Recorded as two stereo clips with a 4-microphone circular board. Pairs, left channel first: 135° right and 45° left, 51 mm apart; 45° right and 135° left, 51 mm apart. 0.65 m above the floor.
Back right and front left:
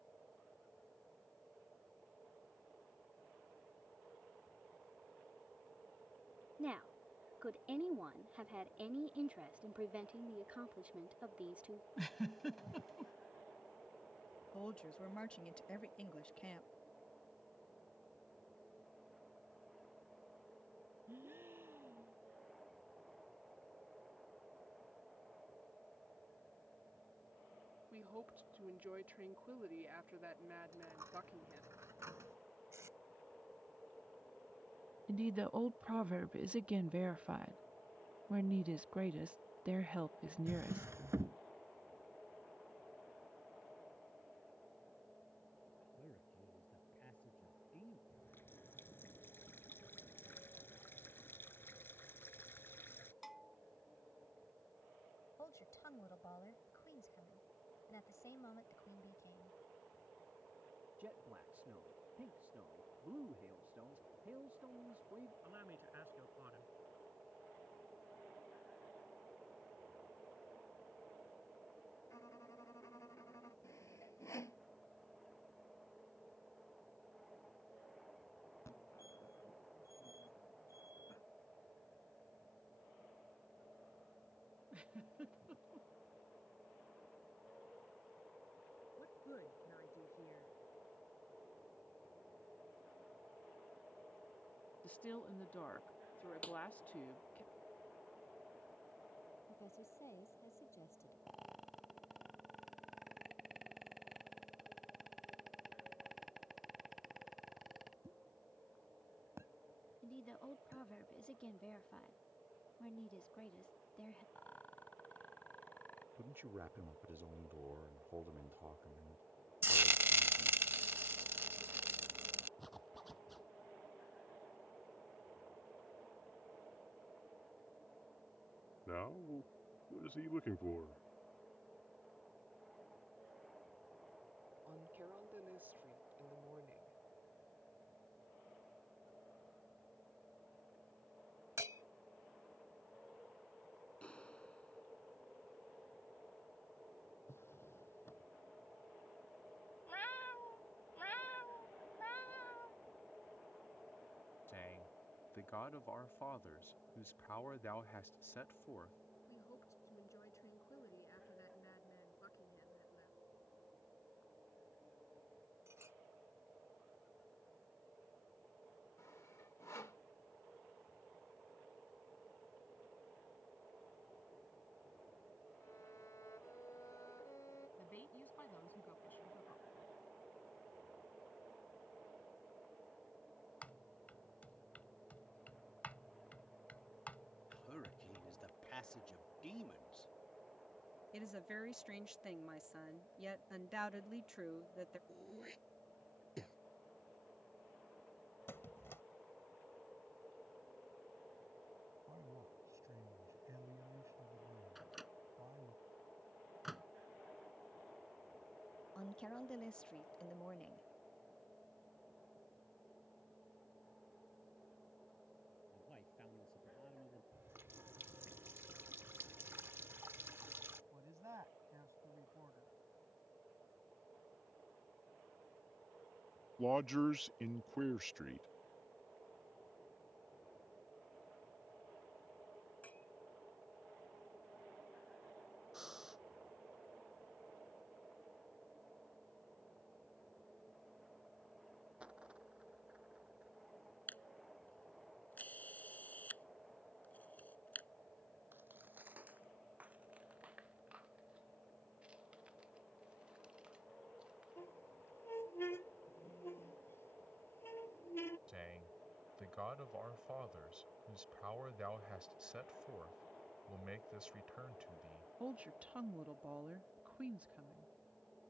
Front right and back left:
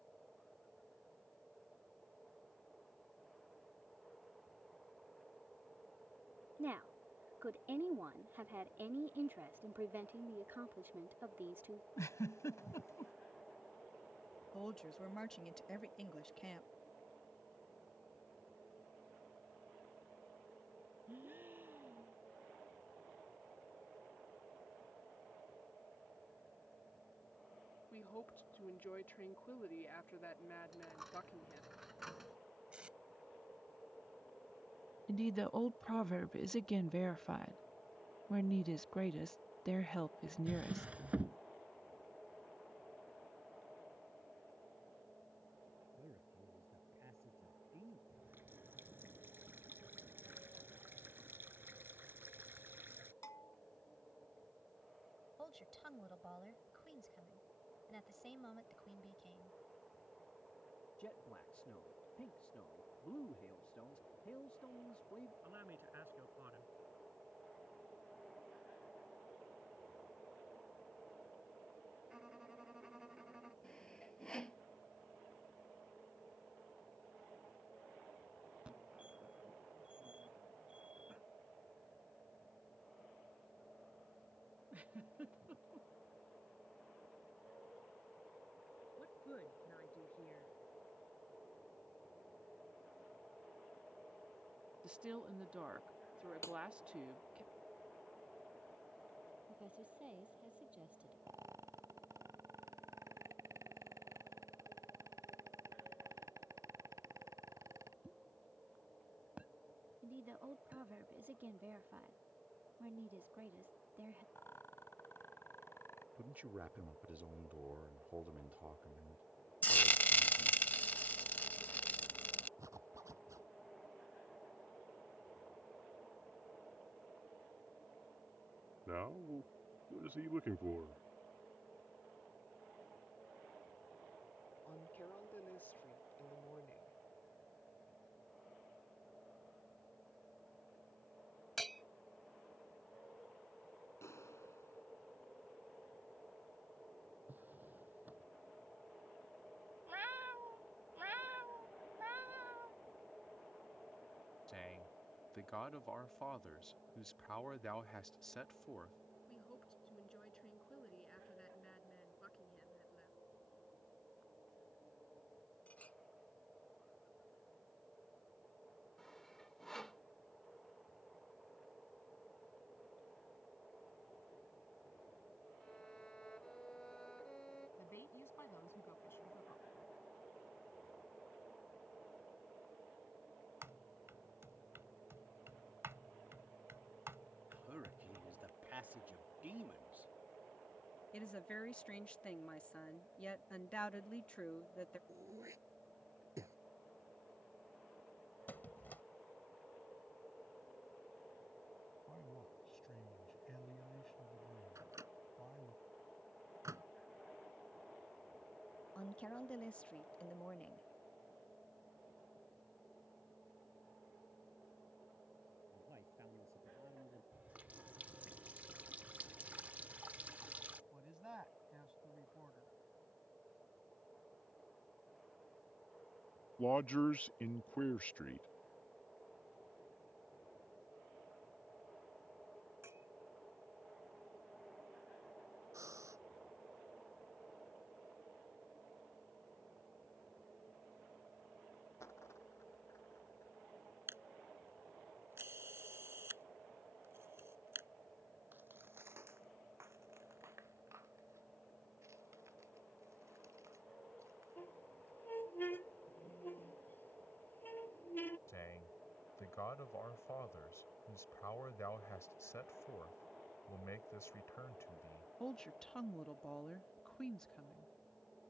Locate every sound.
6.6 s a woman speaking: 100° left
12.0 s a giggle: 50° right
14.5 s a woman speaking: 110° right
21.1 s a gasp: 85° left
27.9 s a woman speaking: 5° right
30.6 s a dropped coin: 50° left
32.7 s tape being pulled: 65° left
35.1 s a woman speaking: 25° left
40.5 s a drawer: 70° left
45.8 s a man speaking: 160° left
48.1 s a running tap: straight behind
53.2 s a bell: 40° right
55.4 s a woman speaking: 135° right
61.0 s a man speaking: 5° left
65.4 s a man speaking: 90° left
72.0 s a violin: 150° right
73.6 s sawing: 120° right
78.7 s a fire alarm: 155° right
84.7 s a giggle: 95° left
89.0 s a woman speaking: 110° right
94.8 s a woman speaking: 175° right
96.4 s a snare drum: 75° right
99.5 s a woman speaking: 160° right
101.3 s a rattle: 130° left
108.0 s a pop: 70° left
110.0 s a woman speaking: 160° left
114.3 s a rattle: 80° right
116.2 s a man speaking: 80° left
119.6 s frying: 5° left
122.6 s a zipper: 135° left
128.9 s a man speaking: 175° left
134.7 s a woman speaking: straight ahead
141.6 s a bell: 40° left
144.0 s a clap: 70° right
147.3 s a drawer: 175° right
149.9 s a cat meowing: 175° left
154.5 s a man speaking: 125° right
159.3 s a woman speaking: 125° right
165.7 s a clink: 15° left
169.0 s sawing: 130° right
175.6 s a violin: 120° right
177.8 s a woman speaking: 85° right
183.6 s typing on a keyboard: 165° left
187.5 s a man speaking: 155° left
191.1 s a woman speaking: 20° right
195.1 s throat clearing: 140° left
198.5 s a squeak: 100° right
202.1 s a man speaking: 35° left
204.8 s a microwave: 130° left
208.9 s a woman speaking: 80° right
215.7 s a man speaking: 150° left
217.3 s a running tap: 80° left
220.9 s a man speaking: 60° left
226.6 s a man speaking: 35° right
232.8 s a bell: 165° left
235.7 s breathing: 125° left
242.0 s a dropped coin: 25° right
244.1 s a camera shutter: 170° left
248.5 s footsteps: 85° left; by 254.6 s 115° left
254.6 s a squeak: 95° right
258.5 s a man speaking: 30° right
265.4 s a woman speaking: 20° left